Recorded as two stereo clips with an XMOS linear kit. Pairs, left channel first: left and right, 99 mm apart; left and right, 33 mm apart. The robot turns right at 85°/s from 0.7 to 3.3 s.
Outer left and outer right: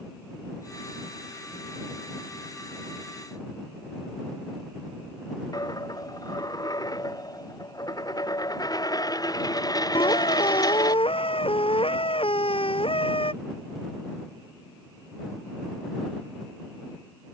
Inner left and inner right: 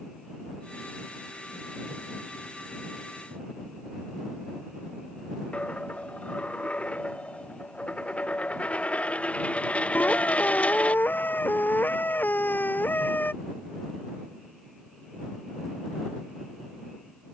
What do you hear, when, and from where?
5.5 s a dropped coin: 45° left (ahead or behind)
9.9 s a squeak: 80° left